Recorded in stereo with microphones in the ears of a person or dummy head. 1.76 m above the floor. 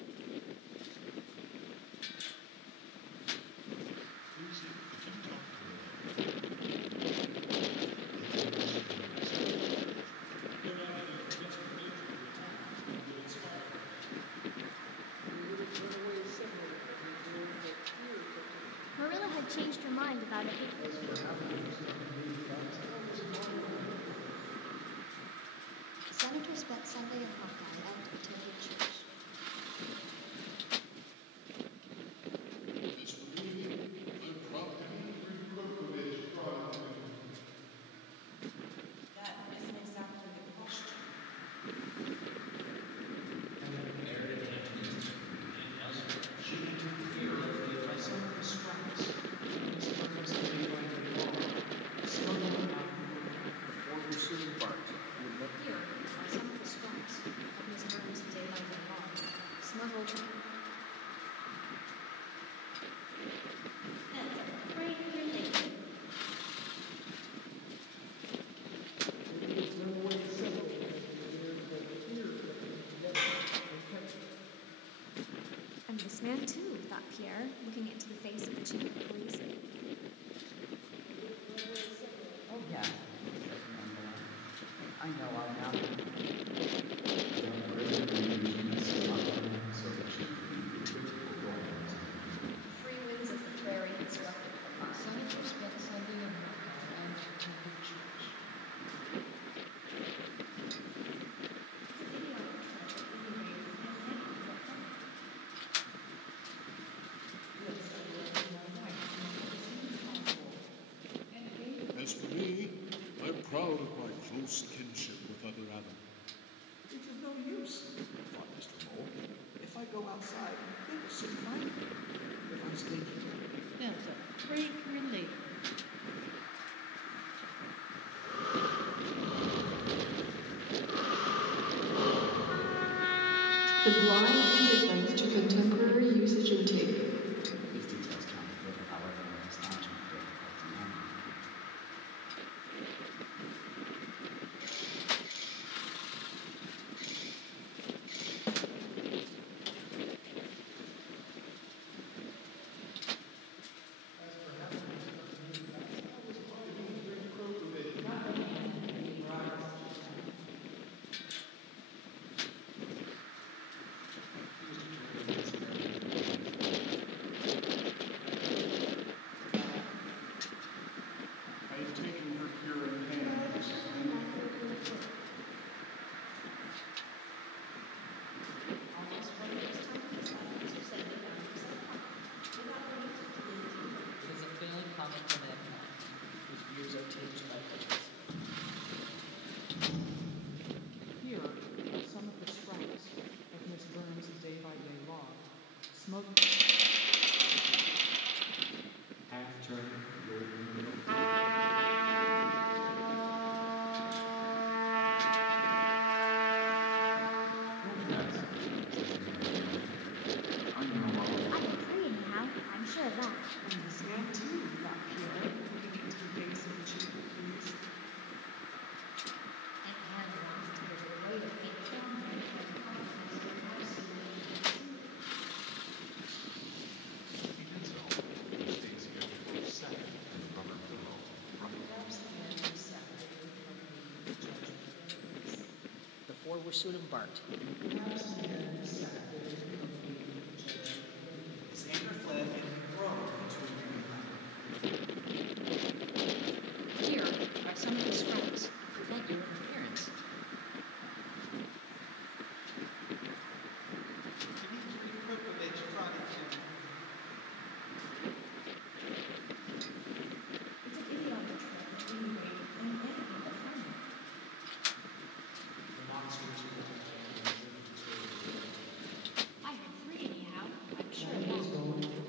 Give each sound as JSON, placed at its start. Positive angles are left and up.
{"t": 4.4, "sound": "a man speaking", "side_deg": -40, "distance_m": 1.2}
{"t": 10.6, "sound": "a man speaking", "side_deg": -40, "distance_m": 5.0}
{"t": 15.3, "sound": "a woman speaking", "side_deg": -60, "distance_m": 0.8}
{"t": 19.0, "sound": "a woman speaking", "side_deg": 65, "distance_m": 0.6}
{"t": 20.8, "sound": "a man speaking", "side_deg": 85, "distance_m": 4.0}
{"t": 26.1, "sound": "a woman speaking", "side_deg": -85, "distance_m": 0.5}
{"t": 32.9, "sound": "a man speaking", "side_deg": 40, "distance_m": 2.5}
{"t": 34.8, "sound": "a man speaking", "side_deg": 45, "distance_m": 5.0}
{"t": 39.1, "sound": "a woman speaking", "side_deg": 40, "distance_m": 4.5}
{"t": 43.6, "sound": "a man speaking", "side_deg": 35, "distance_m": 4.5}
{"t": 47.1, "sound": "a woman speaking", "side_deg": 25, "distance_m": 4.5}
{"t": 53.7, "sound": "a man speaking", "side_deg": -15, "distance_m": 1.2}
{"t": 55.6, "sound": "a woman speaking", "side_deg": 80, "distance_m": 2.5}
{"t": 59.1, "sound": "cutlery clinking", "side_deg": -40, "distance_m": 4.0}
{"t": 64.1, "sound": "a woman speaking", "side_deg": 10, "distance_m": 4.0}
{"t": 69.3, "sound": "a woman speaking", "side_deg": 70, "distance_m": 1.5}
{"t": 73.1, "sound": "a clap", "side_deg": 50, "distance_m": 3.0}
{"t": 75.9, "sound": "a woman speaking", "side_deg": 50, "distance_m": 0.7}
{"t": 81.0, "sound": "a woman speaking", "side_deg": 35, "distance_m": 3.0}
{"t": 82.5, "sound": "a man speaking", "side_deg": 20, "distance_m": 1.4}
{"t": 87.3, "sound": "a man speaking", "side_deg": -10, "distance_m": 5.0}
{"t": 92.7, "sound": "a woman speaking", "side_deg": 20, "distance_m": 1.4}
{"t": 94.9, "sound": "a woman speaking", "side_deg": 45, "distance_m": 1.5}
{"t": 101.9, "sound": "a woman speaking", "side_deg": -10, "distance_m": 1.9}
{"t": 107.6, "sound": "a woman speaking", "side_deg": -10, "distance_m": 2.5}
{"t": 112.0, "sound": "a man speaking", "side_deg": 40, "distance_m": 0.6}
{"t": 115.0, "sound": "a clunk", "side_deg": -75, "distance_m": 0.8}
{"t": 116.9, "sound": "a man speaking", "side_deg": 30, "distance_m": 0.9}
{"t": 123.8, "sound": "a woman speaking", "side_deg": -45, "distance_m": 0.7}
{"t": 127.9, "sound": "breathing", "side_deg": 75, "distance_m": 2.0}
{"t": 132.5, "sound": "a trumpet", "side_deg": 55, "distance_m": 0.7}
{"t": 133.8, "sound": "a woman speaking", "side_deg": -25, "distance_m": 2.0}
{"t": 137.7, "sound": "a man speaking", "side_deg": 5, "distance_m": 1.9}
{"t": 144.6, "sound": "a camera shutter", "side_deg": 25, "distance_m": 1.1}
{"t": 148.5, "sound": "a snare drum", "side_deg": 10, "distance_m": 0.7}
{"t": 154.2, "sound": "a man speaking", "side_deg": 40, "distance_m": 5.5}
{"t": 156.6, "sound": "a man speaking", "side_deg": -5, "distance_m": 3.5}
{"t": 158.0, "sound": "a woman speaking", "side_deg": 30, "distance_m": 4.5}
{"t": 164.6, "sound": "a man speaking", "side_deg": 70, "distance_m": 3.0}
{"t": 169.5, "sound": "a snare drum", "side_deg": -10, "distance_m": 0.7}
{"t": 171.7, "sound": "a man speaking", "side_deg": 30, "distance_m": 2.5}
{"t": 173.2, "sound": "a woman speaking", "side_deg": 70, "distance_m": 1.7}
{"t": 178.9, "sound": "a woman speaking", "side_deg": -30, "distance_m": 3.0}
{"t": 184.2, "sound": "a man speaking", "side_deg": 35, "distance_m": 1.4}
{"t": 188.3, "sound": "a dropped coin", "side_deg": 40, "distance_m": 2.0}
{"t": 191.2, "sound": "a woman speaking", "side_deg": 20, "distance_m": 0.7}
{"t": 196.4, "sound": "a rattle", "side_deg": -35, "distance_m": 0.7}
{"t": 199.3, "sound": "a man speaking", "side_deg": 15, "distance_m": 1.7}
{"t": 201.1, "sound": "a trumpet", "side_deg": -65, "distance_m": 0.9}
{"t": 207.8, "sound": "a man speaking", "side_deg": 85, "distance_m": 2.5}
{"t": 211.5, "sound": "a woman speaking", "side_deg": 65, "distance_m": 0.6}
{"t": 213.7, "sound": "a woman speaking", "side_deg": 40, "distance_m": 1.3}
{"t": 219.8, "sound": "a woman speaking", "side_deg": 70, "distance_m": 1.4}
{"t": 221.8, "sound": "a woman speaking", "side_deg": 40, "distance_m": 4.0}
{"t": 226.3, "sound": "tearing paper", "side_deg": -25, "distance_m": 5.0}
{"t": 227.6, "sound": "a man speaking", "side_deg": 80, "distance_m": 1.7}
{"t": 231.8, "sound": "a woman speaking", "side_deg": 80, "distance_m": 4.5}
{"t": 236.3, "sound": "a man speaking", "side_deg": 35, "distance_m": 0.5}
{"t": 237.8, "sound": "a woman speaking", "side_deg": 80, "distance_m": 4.0}
{"t": 241.7, "sound": "a man speaking", "side_deg": 55, "distance_m": 3.5}
{"t": 247.1, "sound": "a woman speaking", "side_deg": -60, "distance_m": 0.5}
{"t": 248.8, "sound": "a man speaking", "side_deg": -65, "distance_m": 0.6}
{"t": 254.6, "sound": "a man speaking", "side_deg": 60, "distance_m": 2.5}
{"t": 260.9, "sound": "a woman speaking", "side_deg": 85, "distance_m": 1.2}
{"t": 265.9, "sound": "a man speaking", "side_deg": 65, "distance_m": 4.0}
{"t": 269.6, "sound": "a woman speaking", "side_deg": 5, "distance_m": 2.5}
{"t": 271.2, "sound": "a man speaking", "side_deg": 45, "distance_m": 2.5}